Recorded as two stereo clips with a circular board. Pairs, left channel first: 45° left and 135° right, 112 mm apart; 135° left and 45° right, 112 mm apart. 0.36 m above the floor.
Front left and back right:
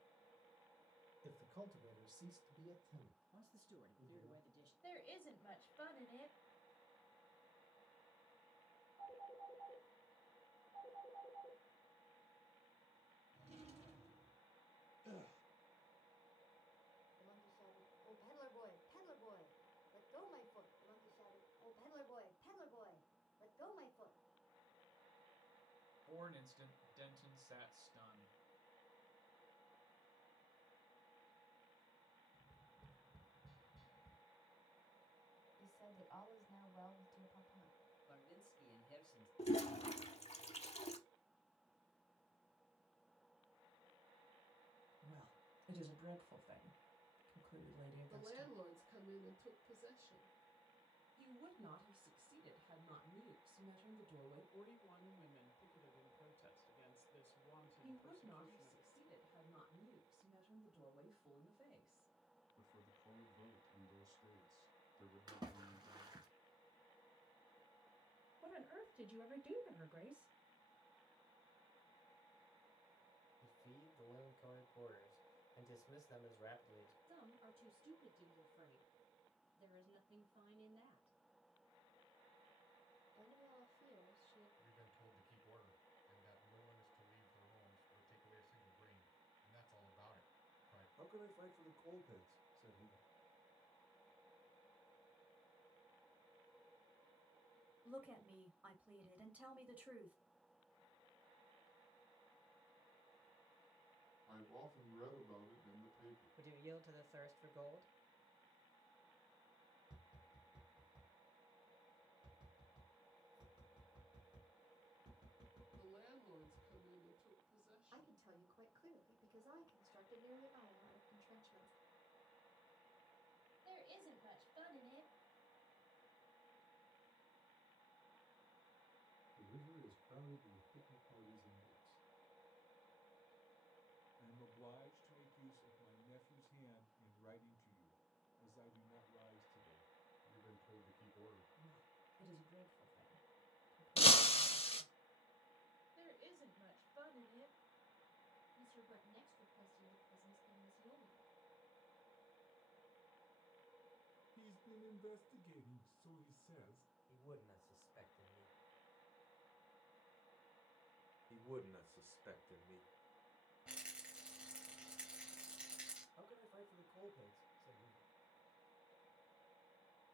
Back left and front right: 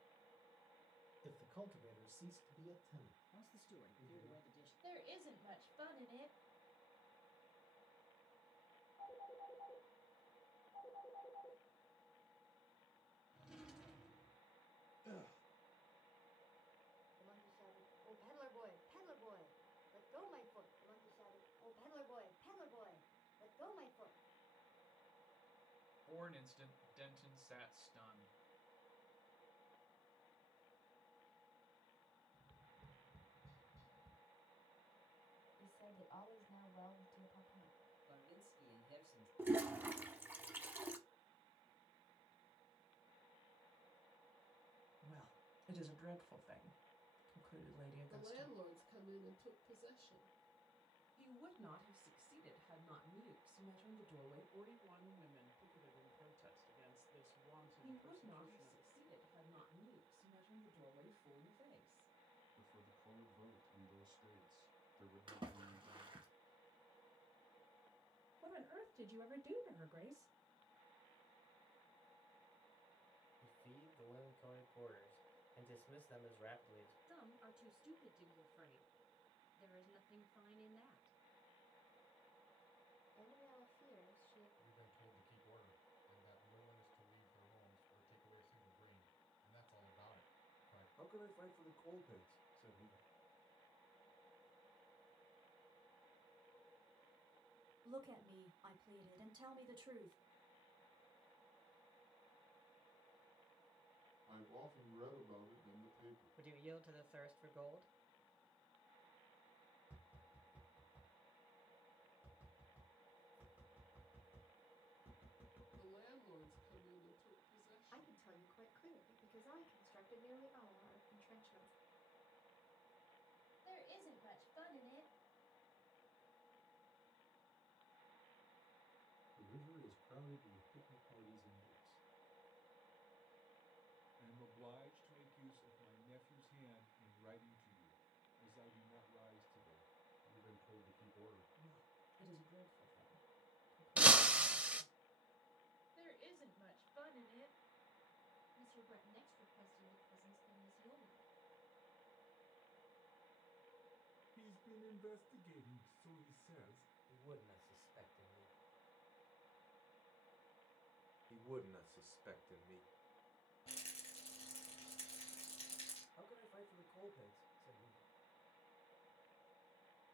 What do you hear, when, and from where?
1.2 s a man speaking: 130° right, 1.1 m; by 4.3 s 95° right, 3 m
3.3 s a man speaking: straight behind, 1.9 m
4.8 s a woman speaking: 25° right, 1.3 m
9.0 s a phone ringing: straight behind, 3 m
13.3 s a drawer: 130° right, 2.5 m
15.0 s a gasp: 165° right, 2 m
17.2 s a woman speaking: 30° left, 1.0 m
20.8 s a woman speaking: 80° left, 1.5 m
26.1 s a man speaking: 125° right, 1.4 m
32.3 s tapping: 50° right, 0.7 m
35.6 s a woman speaking: 135° left, 2.5 m
38.1 s a man speaking: 35° right, 2 m
39.4 s a toilet flushing: 25° left, 0.6 m
45.0 s a woman speaking: 130° right, 2 m
48.1 s a woman speaking: 75° right, 3.5 m
51.2 s a woman speaking: 120° right, 2 m
54.5 s a woman speaking: 10° right, 1.1 m
57.8 s a woman speaking: 55° right, 2.0 m
62.6 s a man speaking: 85° right, 3.5 m
65.3 s a splash: 85° right, 1.5 m
68.4 s a woman speaking: 70° right, 1.2 m
73.4 s a man speaking: 75° left, 1.4 m
77.1 s a woman speaking: 125° right, 1.9 m
83.2 s a woman speaking: 155° right, 2.5 m
84.6 s a man speaking: 130° left, 2 m
91.0 s a man speaking: 155° right, 1.8 m
97.8 s a woman speaking: 65° right, 1.8 m
104.3 s a man speaking: 55° right, 2.5 m
106.4 s a man speaking: 110° right, 0.9 m
109.9 s tapping: 110° right, 2 m
115.8 s a woman speaking: 145° left, 2 m
117.9 s a woman speaking: 160° right, 1.9 m
123.7 s a woman speaking: 170° right, 3.5 m
129.4 s a man speaking: 130° right, 2 m
134.2 s a man speaking: 20° left, 0.9 m
140.2 s a man speaking: 50° right, 1.5 m
141.6 s a woman speaking: 65° right, 3.5 m
144.0 s breaking glass: 30° left, 0.6 m
146.0 s a woman speaking: 150° right, 1.4 m
148.6 s a woman speaking: 100° right, 3 m
154.4 s a man speaking: 70° left, 1.3 m
157.1 s a man speaking: 5° right, 1.3 m
161.3 s a man speaking: 95° right, 0.9 m
163.7 s a rattle: 145° left, 0.9 m
166.2 s a man speaking: 175° right, 2 m